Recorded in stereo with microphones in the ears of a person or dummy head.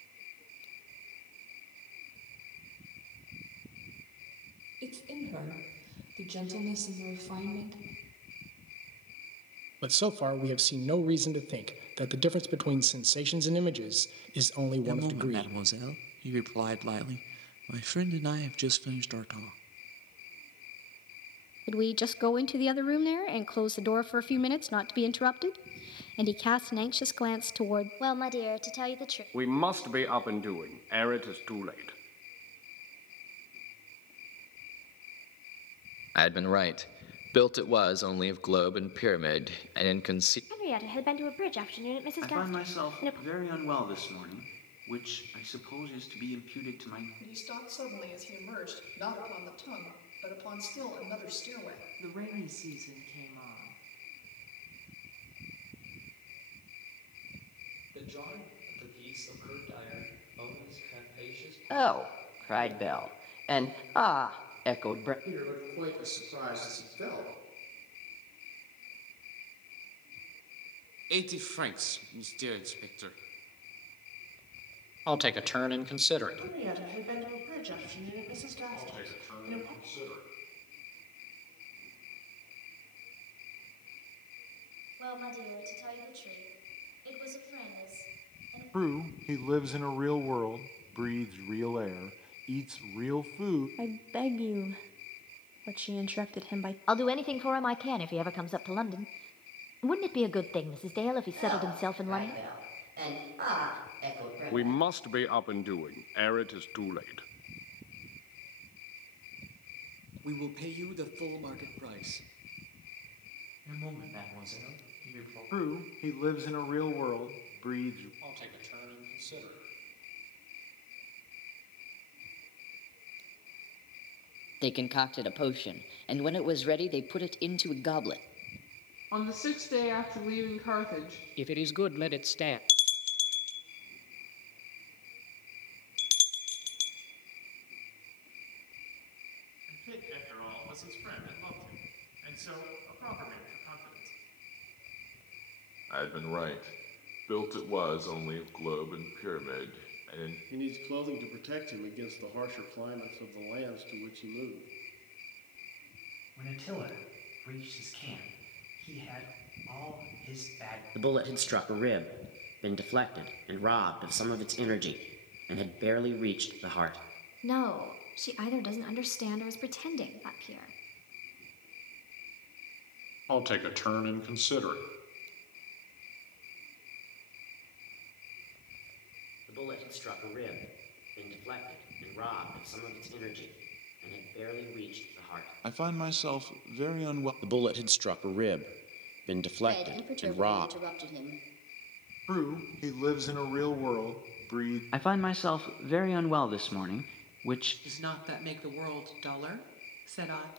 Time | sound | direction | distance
4.8 | a woman speaking | 45° right (ahead or behind) | 5.5 m
9.8 | a man speaking | 35° right (ahead or behind) | 0.6 m
14.8 | a woman speaking | 65° right (ahead or behind) | 0.5 m
21.7 | a woman speaking | 20° left (ahead or behind) | 0.5 m
28.0 | a woman speaking | 20° left (ahead or behind) | 0.7 m
29.3 | a man speaking | 5° right (ahead or behind) | 0.9 m
36.1 | a man speaking | 60° left (ahead or behind) | 0.6 m
40.5 | a woman speaking | 45° left (ahead or behind) | 1.0 m
42.2 | a man speaking | 70° left (ahead or behind) | 2.5 m
47.2 | a woman speaking | 60° left (ahead or behind) | 5.5 m
52.0 | a woman speaking | 85° right | 2 m
57.9 | a man speaking | 30° right (ahead or behind) | 6 m
61.7 | a woman speaking | 10° left (ahead or behind) | 1.0 m
65.2 | a man speaking | 65° right (ahead or behind) | 5 m
71.1 | a man speaking | 75° right (ahead or behind) | 1.4 m
75.1 | a man speaking | 5° right (ahead or behind) | 1.2 m
76.4 | a woman speaking | 75° right (ahead or behind) | 6.5 m
78.7 | a man speaking | 15° left (ahead or behind) | 8.5 m
85.0 | a woman speaking | 85° right | 7 m
88.7 | a man speaking | 5° right (ahead or behind) | 0.7 m
93.8 | a woman speaking | 10° right (ahead or behind) | 0.7 m
96.9 | a woman speaking | 10° left (ahead or behind) | 0.7 m
101.4 | a woman speaking | 45° right (ahead or behind) | 7 m
104.5 | a man speaking | 60° left (ahead or behind) | 0.5 m
110.2 | a man speaking | 70° right (ahead or behind) | 1.9 m
113.7 | a woman speaking | 15° right (ahead or behind) | 4.5 m
115.5 | a man speaking | 45° left (ahead or behind) | 1.5 m
118.2 | a man speaking | 50° right (ahead or behind) | 5.5 m
124.6 | a man speaking | 30° left (ahead or behind) | 0.6 m
129.1 | a woman speaking | 75° left (ahead or behind) | 2 m
131.4 | a man speaking | 45° left (ahead or behind) | 0.5 m
132.7 | a bell | 45° left (ahead or behind) | 1.6 m
139.7 | a man speaking | 85° right | 9 m
145.9 | a man speaking | 20° left (ahead or behind) | 1.9 m
150.5 | a man speaking | 70° right (ahead or behind) | 2.5 m
156.4 | a man speaking | 5° left (ahead or behind) | 7 m
160.9 | a man speaking | 55° right (ahead or behind) | 1.0 m
167.4 | a woman speaking | 80° left | 1.9 m
173.3 | a man speaking | 70° left (ahead or behind) | 1.9 m
179.5 | a man speaking | 65° left (ahead or behind) | 5 m
185.6 | a man speaking | 35° right (ahead or behind) | 0.7 m
187.4 | a man speaking | 40° right (ahead or behind) | 0.6 m
189.7 | a woman speaking | 65° right (ahead or behind) | 1.8 m
192.3 | a man speaking | 20° left (ahead or behind) | 2.5 m
194.9 | a man speaking | 10° left (ahead or behind) | 0.8 m
197.8 | a woman speaking | 70° right (ahead or behind) | 1.8 m